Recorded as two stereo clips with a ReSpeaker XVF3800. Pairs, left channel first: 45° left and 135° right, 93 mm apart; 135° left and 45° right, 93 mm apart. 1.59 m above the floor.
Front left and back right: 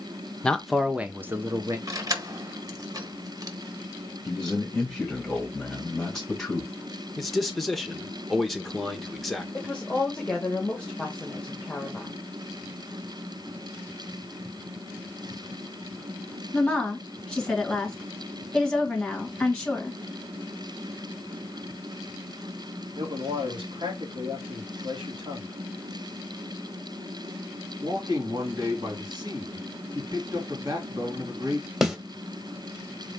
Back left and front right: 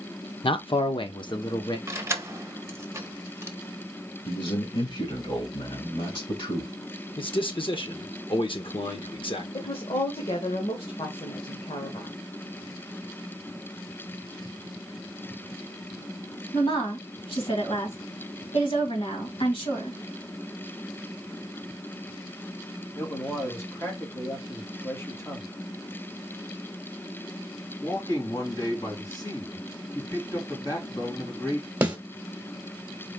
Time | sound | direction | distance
0.4 | a man speaking | 125° left | 0.7 m
1.9 | keys jangling | 100° right | 0.9 m
4.2 | a man speaking | 130° left | 2.0 m
7.2 | a man speaking | 135° left | 1.0 m
9.5 | a woman speaking | 125° left | 1.3 m
16.5 | a woman speaking | 125° left | 2.5 m
22.9 | a man speaking | 165° right | 2 m
27.8 | a man speaking | straight behind | 3 m
31.8 | a snare drum | 60° right | 1.3 m